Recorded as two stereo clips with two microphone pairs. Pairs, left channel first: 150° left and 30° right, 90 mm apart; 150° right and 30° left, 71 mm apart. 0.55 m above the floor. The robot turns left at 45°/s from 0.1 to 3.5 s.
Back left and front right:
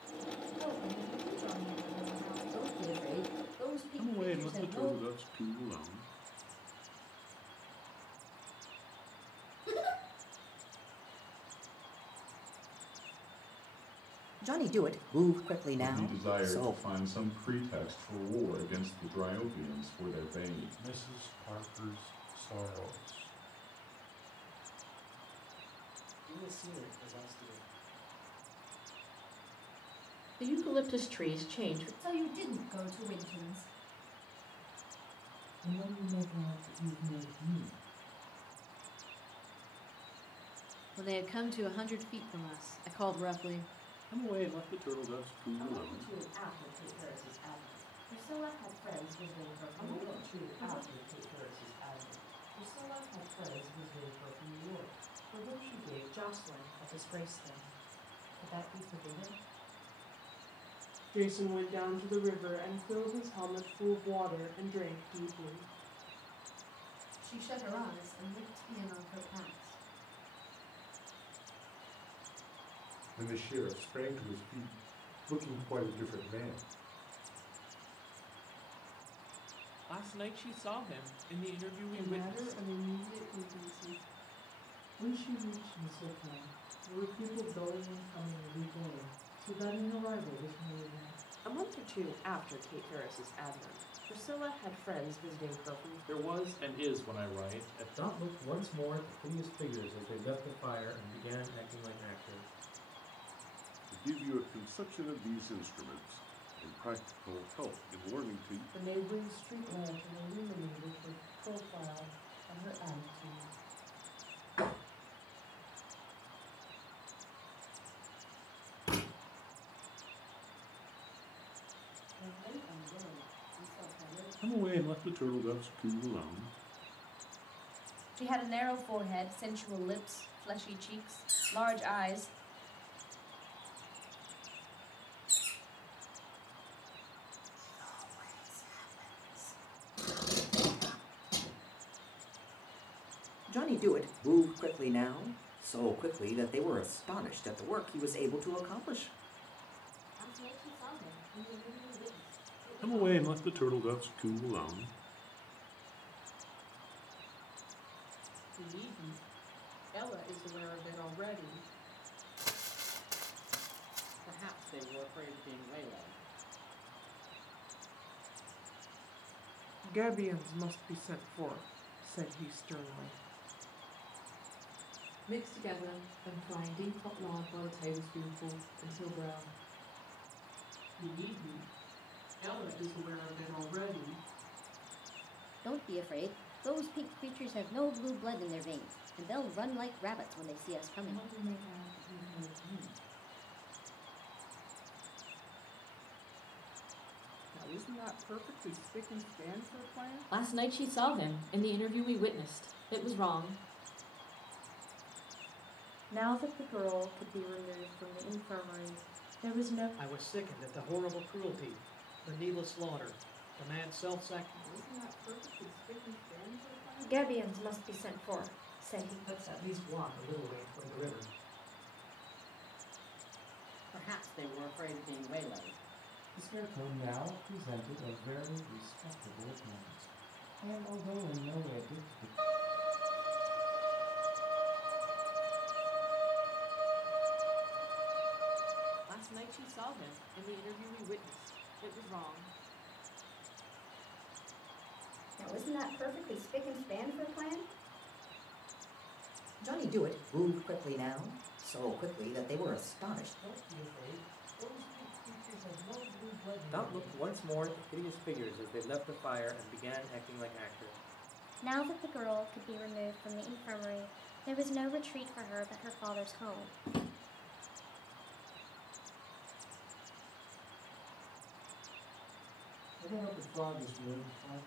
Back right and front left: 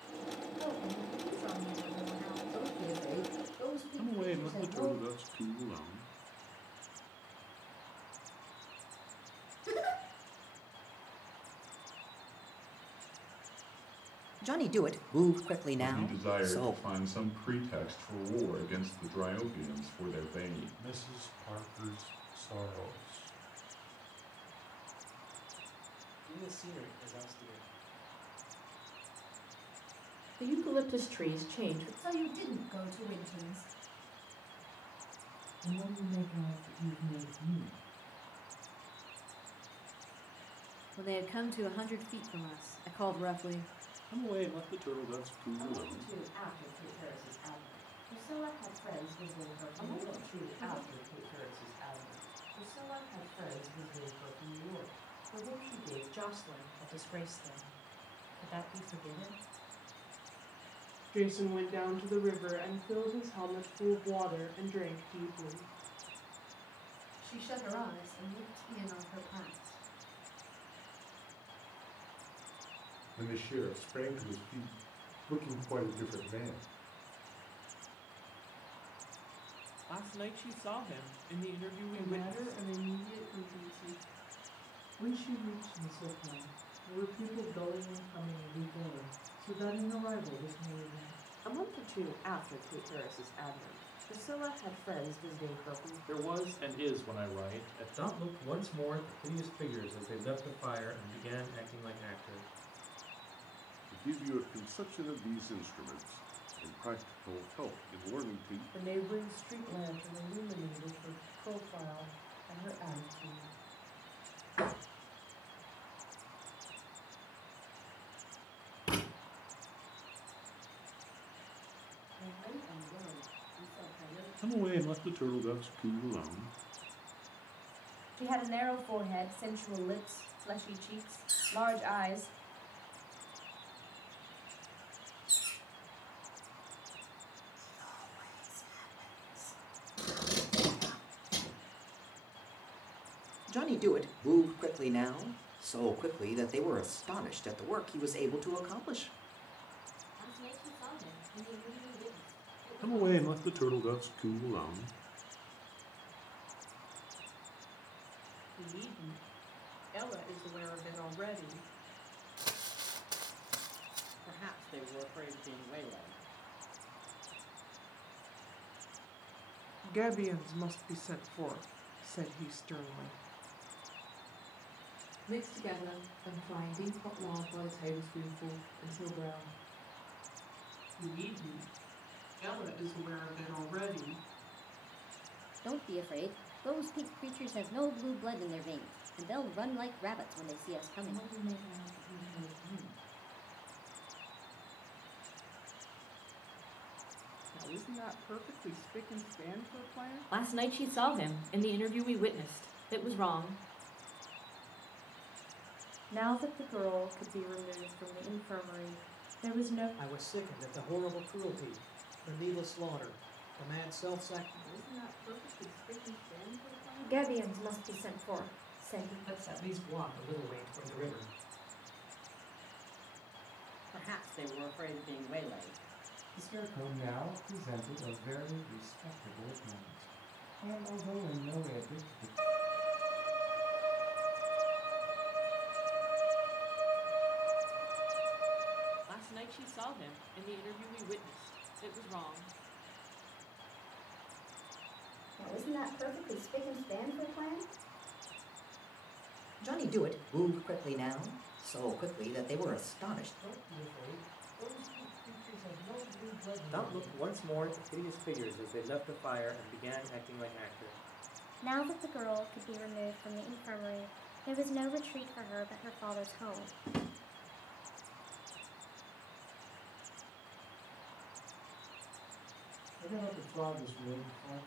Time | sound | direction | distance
0.6 | a woman speaking | 10° left | 3 m
2.5 | a woman speaking | 80° right | 3 m
4.0 | a man speaking | 100° left | 0.7 m
9.7 | a giggle | 165° left | 3.5 m
14.4 | a man speaking | 65° right | 0.8 m
15.8 | a man speaking | 45° right | 3 m
20.8 | a man speaking | 100° left | 1.5 m
26.2 | a man speaking | 45° right | 1.8 m
30.4 | a woman speaking | 75° left | 1.0 m
32.0 | a woman speaking | 95° right | 3 m
35.6 | a woman speaking | 5° right | 2.5 m
41.0 | a woman speaking | 145° right | 0.8 m
44.1 | a man speaking | 105° left | 0.8 m
45.6 | a woman speaking | 175° right | 3.5 m
49.8 | a woman speaking | 30° right | 3 m
56.1 | a woman speaking | 60° right | 2.5 m
61.1 | a woman speaking | 35° right | 1.2 m
67.2 | a woman speaking | 80° right | 3.5 m
73.2 | a man speaking | 90° right | 2 m
79.9 | a woman speaking | 140° right | 0.9 m
81.9 | a woman speaking | 80° right | 2 m
85.0 | a woman speaking | 170° right | 4 m
91.5 | a woman speaking | 130° right | 1.4 m
96.1 | a man speaking | 15° left | 1.3 m
98.0 | a man speaking | 130° left | 2 m
103.9 | a man speaking | 20° left | 0.7 m
108.7 | a woman speaking | 30° right | 2.0 m
114.6 | a door slam | 170° right | 5 m
118.9 | writing | 165° right | 5 m
122.2 | a woman speaking | 40° right | 4 m
124.4 | a man speaking | 20° right | 0.6 m
128.2 | a woman speaking | 65° left | 1.2 m
131.3 | a bird | 150° right | 3.5 m
137.6 | whispering | 170° right | 1.3 m
140.0 | tape being pulled | 170° right | 4.5 m
143.5 | a man speaking | 105° left | 1.0 m
150.2 | a woman speaking | 160° right | 3.5 m
152.8 | a man speaking | 150° right | 0.9 m
158.6 | a woman speaking | 165° left | 1.8 m
162.4 | crumpling | 25° left | 0.6 m
164.3 | a woman speaking | 30° right | 0.8 m
169.8 | a woman speaking | 85° right | 0.7 m
175.3 | a woman speaking | 165° right | 1.6 m
181.0 | a woman speaking | 60° right | 5 m
185.6 | a woman speaking | 85° left | 0.7 m
191.0 | a woman speaking | 170° right | 1.5 m
197.5 | a woman speaking | 85° right | 0.9 m
200.3 | a woman speaking | 150° left | 1.0 m
206.1 | a woman speaking | straight ahead | 1.1 m
210.0 | a man speaking | 140° right | 1.5 m
214.5 | a woman speaking | 75° right | 1.7 m
217.0 | a woman speaking | 75° left | 1.2 m
219.3 | a man speaking | 60° right | 5 m
223.9 | a woman speaking | 165° left | 1.0 m
226.4 | a man speaking | 10° right | 3.5 m
232.4 | a violin | 10° right | 2 m
239.1 | a woman speaking | 75° right | 0.9 m
245.4 | a woman speaking | 120° right | 2 m
249.6 | a man speaking | 70° right | 1.6 m
253.4 | a woman speaking | 85° right | 3 m
256.7 | a man speaking | 165° right | 1.1 m
261.6 | a woman speaking | 140° right | 0.9 m
266.9 | a drawer | 135° left | 0.6 m
273.0 | a man speaking | 160° right | 4 m